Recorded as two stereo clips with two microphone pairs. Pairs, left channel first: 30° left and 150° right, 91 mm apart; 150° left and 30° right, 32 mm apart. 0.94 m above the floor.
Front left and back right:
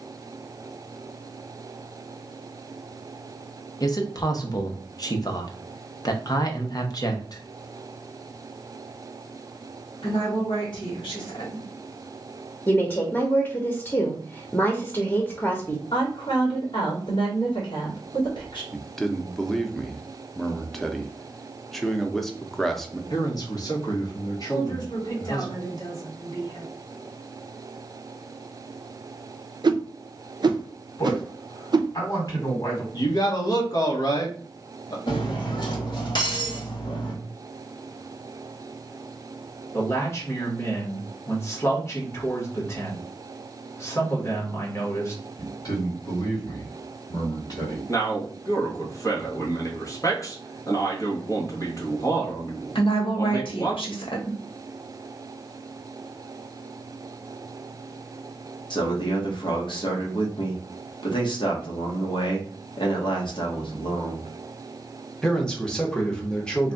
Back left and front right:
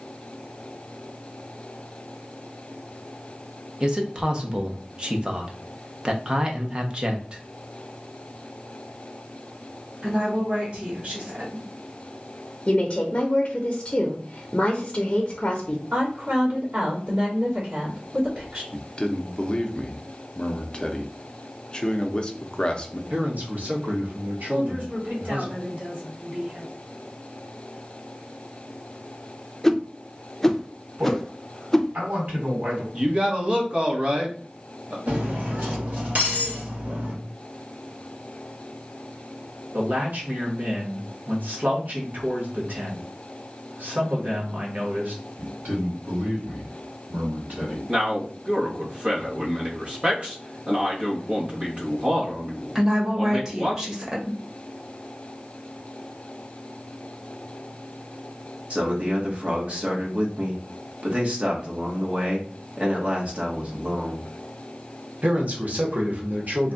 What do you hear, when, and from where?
3.8 s a man speaking: 15° left, 0.8 m
10.0 s a woman speaking: 20° left, 1.5 m
12.7 s a woman speaking: 95° left, 0.8 m
15.9 s a woman speaking: straight ahead, 2 m
18.7 s a man speaking: 120° left, 0.7 m
23.1 s a man speaking: 15° right, 1.3 m
24.5 s a woman speaking: 15° right, 2.5 m
29.6 s a whoosh: 135° right, 0.5 m
31.0 s a man speaking: 15° right, 2.5 m
32.9 s a man speaking: 10° left, 1.2 m
35.1 s cutlery clinking: 5° right, 1.4 m
39.7 s a man speaking: 25° right, 1.5 m
45.4 s a man speaking: 15° right, 2.5 m
47.9 s a man speaking: 5° right, 1.2 m
52.8 s a woman speaking: 35° left, 1.3 m
58.7 s a man speaking: 10° left, 1.3 m
65.2 s a man speaking: 50° right, 1.1 m